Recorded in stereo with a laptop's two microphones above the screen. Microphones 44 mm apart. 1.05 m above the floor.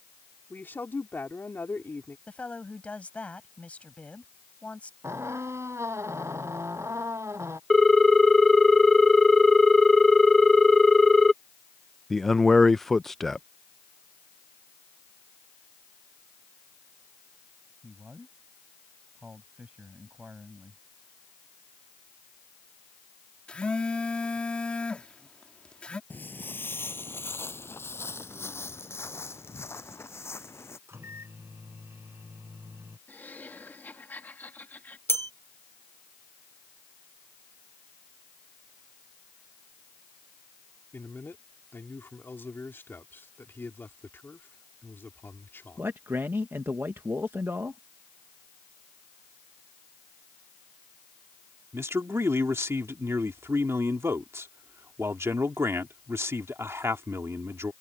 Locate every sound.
0.5 s a woman speaking: 50° left (ahead or behind)
2.3 s a woman speaking: 30° left (ahead or behind)
5.0 s a squeak: 80° right
7.7 s a ringtone: centre (ahead or behind)
12.1 s a man speaking: 5° left (ahead or behind)
17.8 s a man speaking: 30° right (ahead or behind)
23.5 s a phone buzzing: 25° left (ahead or behind)
26.1 s footsteps: 45° left (ahead or behind); by 30.8 s 75° left (ahead or behind)
30.9 s a microwave: 65° right (ahead or behind)
33.1 s laughter: 50° left (ahead or behind)
35.1 s a bell: 60° left (ahead or behind)
40.9 s a man speaking: 55° left (ahead or behind)
45.8 s a man speaking: 60° right (ahead or behind)
51.7 s a man speaking: 80° right